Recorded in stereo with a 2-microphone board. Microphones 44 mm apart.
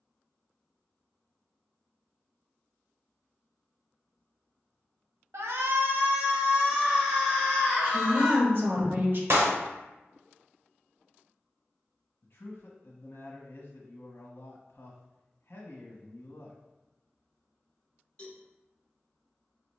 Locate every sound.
5.3 s a shout: 75° right (ahead or behind), 0.8 m; by 8.5 s 5° left (ahead or behind), 3.5 m
7.8 s a woman speaking: 50° right (ahead or behind), 1.0 m
9.3 s a clap: 65° right (ahead or behind), 0.8 m
12.2 s a man speaking: 50° left (ahead or behind), 1.0 m
18.2 s a cowbell: 30° left (ahead or behind), 0.9 m